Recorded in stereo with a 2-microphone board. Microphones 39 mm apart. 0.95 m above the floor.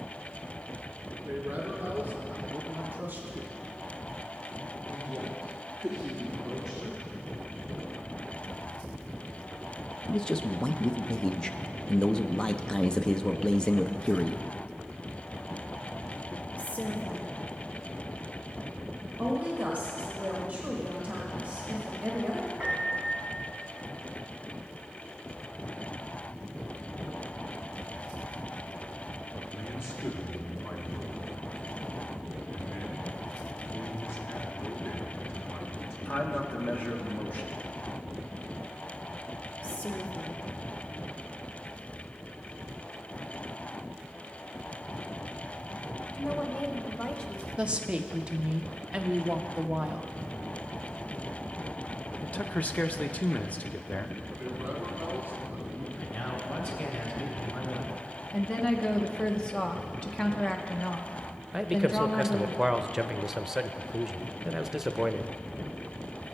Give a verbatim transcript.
They rather house and would not trust you. And yet, could you reproach her? He was just white with rage, and those light eyes of his were blazing with fury. Sir, only thus will truly times, and from every other. I'm not the measure of emotion. Certainly. No one may invite you. Thus spake we to me, and we walked the while. It took her scarcely two minutes to get there. And now, once again, as we do my will. And then I go the furthest off to counteract the knock. I had become so accustomed to Quarles jumping to some sudden conclusion that I was disappointed.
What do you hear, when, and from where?
1.3 s a man speaking: 50° right (ahead or behind), 2.5 m
4.9 s a woman speaking: 10° right (ahead or behind), 1.9 m
10.1 s a man speaking: 20° left (ahead or behind), 0.5 m
16.6 s a woman speaking: 45° left (ahead or behind), 1.6 m
19.2 s a woman speaking: 40° right (ahead or behind), 1.6 m
22.6 s a piano: 20° right (ahead or behind), 4 m
29.5 s a man speaking: 80° left, 2.5 m
36.0 s a man speaking: 45° left (ahead or behind), 1.2 m
39.6 s a woman speaking: 40° left (ahead or behind), 1.2 m
46.1 s a woman speaking: 35° left (ahead or behind), 1.3 m
47.6 s a woman speaking: 25° right (ahead or behind), 0.8 m
52.2 s a man speaking: 35° left (ahead or behind), 0.6 m
54.4 s a man speaking: 55° right (ahead or behind), 1.6 m
56.0 s a man speaking: 55° left (ahead or behind), 2.5 m
58.3 s a woman speaking: 20° left (ahead or behind), 0.8 m
61.5 s a man speaking: 10° right (ahead or behind), 0.5 m